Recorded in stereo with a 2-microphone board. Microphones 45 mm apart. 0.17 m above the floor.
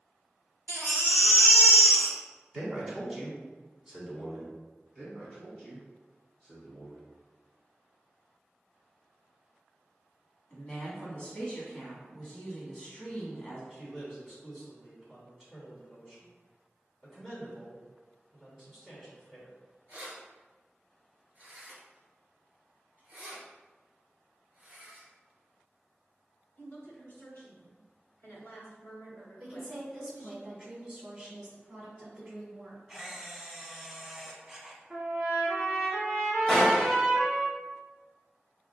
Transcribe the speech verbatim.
There, I told you, said the woman. There, I told you, said the woman. The man from the spacer camp was using the stream as... She lives exclusively upon maternal devotion. A commendable but unsubstantial fare. He looked at her searchingly, and at last murmured a request. We can say at this point that dream distortion is the product of the dream work.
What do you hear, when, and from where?
0.7 s a baby crying: 60° left (ahead or behind), 0.8 m
2.5 s a man speaking: 5° right (ahead or behind), 1.2 m
5.0 s a man speaking: centre (ahead or behind), 1.9 m
10.5 s a woman speaking: 20° left (ahead or behind), 1.2 m
13.7 s a man speaking: centre (ahead or behind), 1.5 m
19.9 s keys jangling: 35° right (ahead or behind), 1.8 m
26.6 s a woman speaking: 30° left (ahead or behind), 1.4 m
29.4 s a woman speaking: 15° right (ahead or behind), 1.0 m
32.9 s a camera shutter: 10° right (ahead or behind), 0.8 m
34.9 s a trumpet: 5° right (ahead or behind), 1.1 m
36.5 s a gunshot: 10° left (ahead or behind), 1.9 m